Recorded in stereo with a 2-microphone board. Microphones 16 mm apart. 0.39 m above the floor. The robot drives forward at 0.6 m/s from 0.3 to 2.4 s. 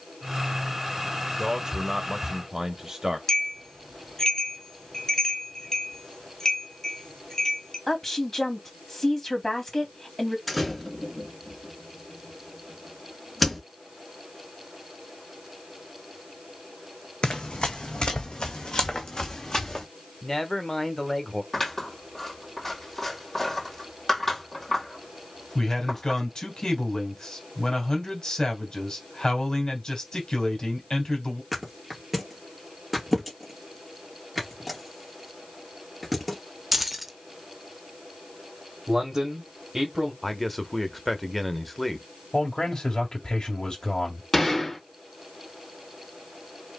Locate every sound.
1.4 s a man speaking: 40° right (ahead or behind), 1.2 m; by 3.2 s 30° right (ahead or behind), 1.5 m
3.3 s a bell: 35° left (ahead or behind), 1.2 m
7.9 s a woman speaking: 20° left (ahead or behind), 2.5 m
10.5 s a door slam: centre (ahead or behind), 2.5 m
17.2 s running footsteps: 80° left, 1.6 m; by 19.9 s 40° left (ahead or behind), 2 m
20.2 s a man speaking: 25° left (ahead or behind), 1.1 m
21.5 s scissors: 15° left (ahead or behind), 3 m
25.6 s a man speaking: 45° left (ahead or behind), 2.5 m
31.5 s a thud: centre (ahead or behind), 2.5 m
36.7 s keys jangling: 10° right (ahead or behind), 0.6 m
38.9 s a man speaking: 35° right (ahead or behind), 2.5 m
40.2 s a man speaking: centre (ahead or behind), 0.9 m
42.3 s a man speaking: 45° left (ahead or behind), 2 m
44.3 s a gunshot: 20° left (ahead or behind), 3.5 m